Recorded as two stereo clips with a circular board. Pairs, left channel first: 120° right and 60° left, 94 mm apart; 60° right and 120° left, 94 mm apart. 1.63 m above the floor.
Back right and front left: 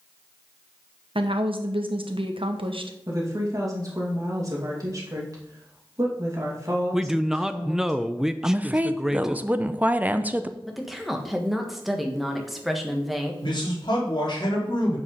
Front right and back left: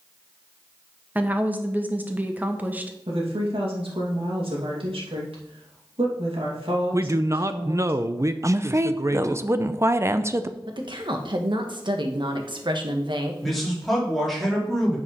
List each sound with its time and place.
1.1 s a woman speaking: 50° left, 1.1 m
3.1 s a woman speaking: 110° left, 2.5 m
6.9 s a man speaking: 140° left, 0.6 m
8.4 s a woman speaking: 110° left, 0.5 m
10.7 s a woman speaking: 150° left, 1.4 m
13.4 s a man speaking: 150° right, 3.5 m